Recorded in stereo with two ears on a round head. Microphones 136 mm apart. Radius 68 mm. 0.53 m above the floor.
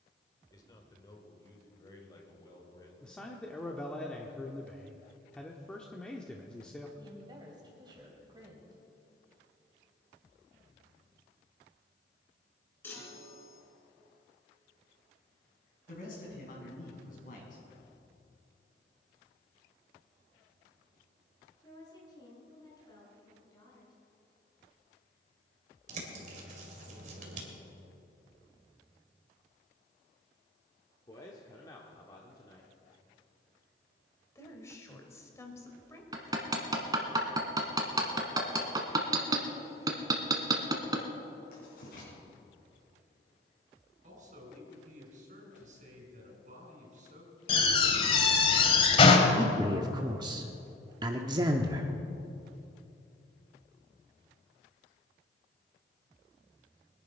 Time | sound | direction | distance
0.5 | a man speaking | 25° left (ahead or behind) | 2 m
3.0 | a man speaking | 5° left (ahead or behind) | 1.0 m
7.0 | a woman speaking | 25° right (ahead or behind) | 3 m
12.8 | a chime | 15° left (ahead or behind) | 2.5 m
15.9 | a man speaking | 55° left (ahead or behind) | 5.5 m
21.6 | a woman speaking | 25° left (ahead or behind) | 5.5 m
25.9 | a bird | 45° right (ahead or behind) | 2.5 m
31.1 | a man speaking | 25° left (ahead or behind) | 1.3 m
34.4 | a woman speaking | 20° left (ahead or behind) | 2.5 m
36.1 | hammering | 25° right (ahead or behind) | 1.5 m
41.5 | writing | 60° left (ahead or behind) | 6 m
44.0 | a man speaking | 50° right (ahead or behind) | 4.5 m
47.5 | a door slam | 35° left (ahead or behind) | 1.8 m
49.4 | a man speaking | 25° right (ahead or behind) | 0.9 m